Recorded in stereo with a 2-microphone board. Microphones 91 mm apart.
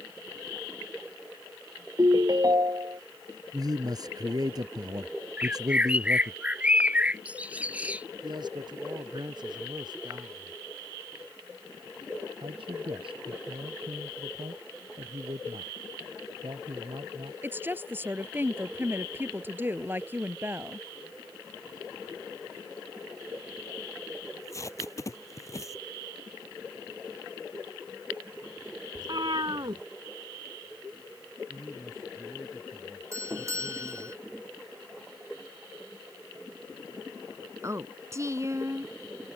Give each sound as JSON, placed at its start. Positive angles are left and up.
{"t": 2.0, "sound": "a ringtone", "side_deg": -45}
{"t": 3.5, "sound": "a man speaking", "side_deg": -45}
{"t": 5.4, "sound": "a bird", "side_deg": -15}
{"t": 8.2, "sound": "a man speaking", "side_deg": -55}
{"t": 12.4, "sound": "a man speaking", "side_deg": -75}
{"t": 17.4, "sound": "a woman speaking", "side_deg": -20}
{"t": 24.3, "sound": "tape being pulled", "side_deg": 35}
{"t": 28.9, "sound": "a cat meowing", "side_deg": -60}
{"t": 31.5, "sound": "a man speaking", "side_deg": 5}
{"t": 33.1, "sound": "a doorbell", "side_deg": -30}
{"t": 37.6, "sound": "a woman speaking", "side_deg": -35}